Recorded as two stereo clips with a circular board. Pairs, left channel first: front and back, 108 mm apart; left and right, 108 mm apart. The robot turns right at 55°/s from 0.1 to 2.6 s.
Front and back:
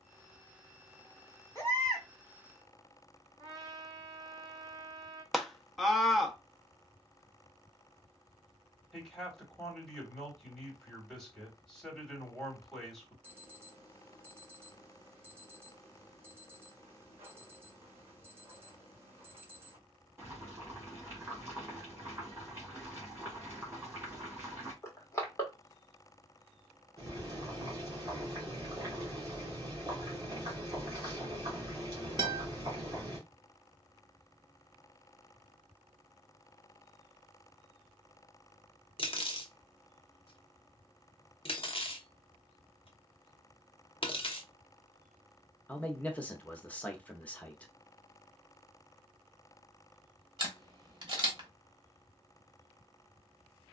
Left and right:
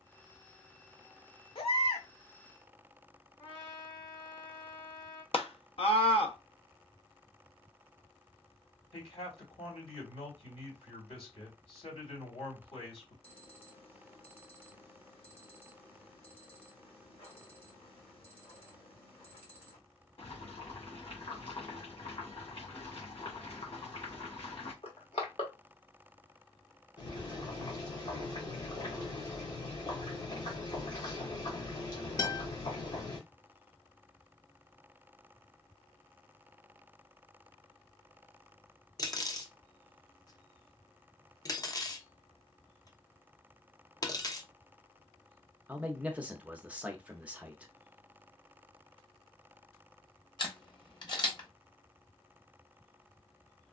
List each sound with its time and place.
1.6 s a baby crying: 65° left, 1.2 m; by 2.1 s 90° left, 1.2 m
3.4 s a trumpet: 135° left, 1.8 m
5.3 s a scream: 90° left, 0.7 m
8.9 s a man speaking: 90° left, 2.5 m
13.2 s an alarm: 110° left, 2.5 m
20.2 s boiling: 115° left, 2 m
24.8 s crushing: 65° left, 1.3 m
27.0 s boiling: 130° left, 2.5 m
32.2 s a guitar: 135° left, 0.8 m
39.0 s cutlery clinking: 35° left, 0.7 m
45.7 s a man speaking: 45° right, 0.6 m
50.4 s a camera shutter: 135° left, 1.2 m